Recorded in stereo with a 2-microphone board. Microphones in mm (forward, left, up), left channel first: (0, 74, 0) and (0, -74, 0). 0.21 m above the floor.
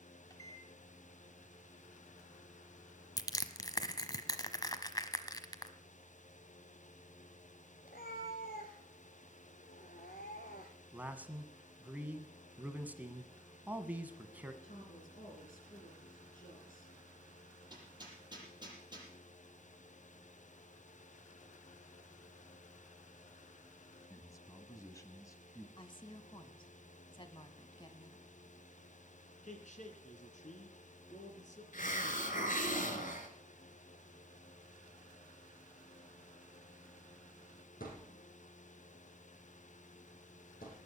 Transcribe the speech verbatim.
Lassen, Grieg, Rubinstein, all these were characters. In his compositions, he... I see your point, said Margaret, getting up. Take shape, Hazel Tree. Go and sit down.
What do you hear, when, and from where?
0.3 s a microwave: 25° left (ahead or behind), 1.4 m
3.2 s crushing: 25° left (ahead or behind), 1.0 m
7.8 s a cat meowing: 90° left, 1.9 m
10.9 s a man speaking: 10° right (ahead or behind), 1.4 m
14.6 s a woman speaking: 65° left (ahead or behind), 3 m
17.7 s hammering: 30° right (ahead or behind), 6 m
24.1 s a man speaking: 20° left (ahead or behind), 1.2 m
25.8 s a woman speaking: 35° left (ahead or behind), 1.3 m
29.4 s a man speaking: 55° left (ahead or behind), 2.5 m
31.7 s a hiss: 65° left (ahead or behind), 2.5 m
37.8 s a thud: 75° left (ahead or behind), 5 m